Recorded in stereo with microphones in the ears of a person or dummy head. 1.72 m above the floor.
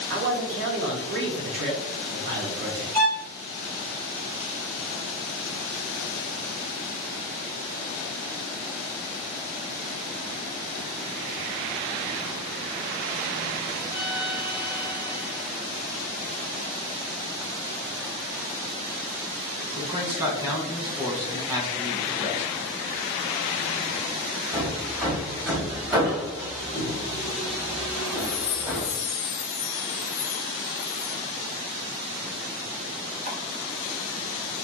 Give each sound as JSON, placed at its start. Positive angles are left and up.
{"t": 0.1, "sound": "a man speaking", "side_deg": -70, "distance_m": 1.4}
{"t": 2.9, "sound": "a violin", "side_deg": -30, "distance_m": 1.8}
{"t": 13.9, "sound": "a violin", "side_deg": -45, "distance_m": 1.2}
{"t": 19.8, "sound": "a man speaking", "side_deg": -25, "distance_m": 1.3}
{"t": 24.5, "sound": "hammering", "side_deg": -20, "distance_m": 1.6}
{"t": 28.1, "sound": "a chime", "side_deg": 30, "distance_m": 1.1}
{"t": 33.3, "sound": "a camera shutter", "side_deg": -55, "distance_m": 1.2}